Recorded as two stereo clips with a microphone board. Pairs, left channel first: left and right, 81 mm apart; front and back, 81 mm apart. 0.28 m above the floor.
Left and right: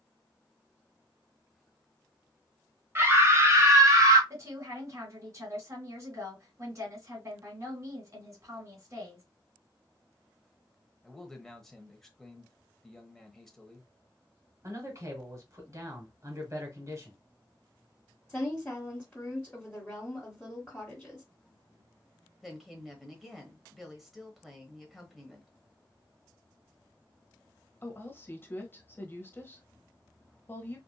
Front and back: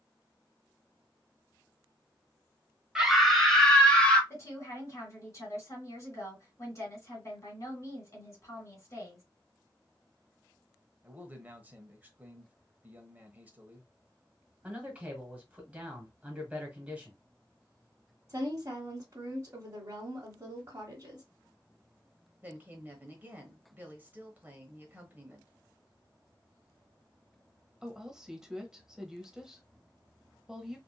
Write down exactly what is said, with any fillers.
The two had encountered each other some years ago when Dennis had been by no means in his palmiest days. I will denounce him, exclaimed the young man hastily. Another cable was put down under better condition. Sunny silence broods over the realm of little cottages. Then came Nevin again, Billy still playing the accompaniment. Oh, I'll see to it, said Eustace. While you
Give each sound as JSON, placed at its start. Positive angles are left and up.
{"t": 3.0, "sound": "a scream", "azimuth_deg": -105, "distance_m": 1.4}
{"t": 4.3, "sound": "a woman speaking", "azimuth_deg": -45, "distance_m": 2.5}
{"t": 11.0, "sound": "a man speaking", "azimuth_deg": 170, "distance_m": 0.9}
{"t": 14.6, "sound": "a man speaking", "azimuth_deg": -115, "distance_m": 1.5}
{"t": 18.3, "sound": "a woman speaking", "azimuth_deg": 150, "distance_m": 1.4}
{"t": 22.4, "sound": "a woman speaking", "azimuth_deg": -175, "distance_m": 1.2}
{"t": 27.8, "sound": "a woman speaking", "azimuth_deg": 105, "distance_m": 1.0}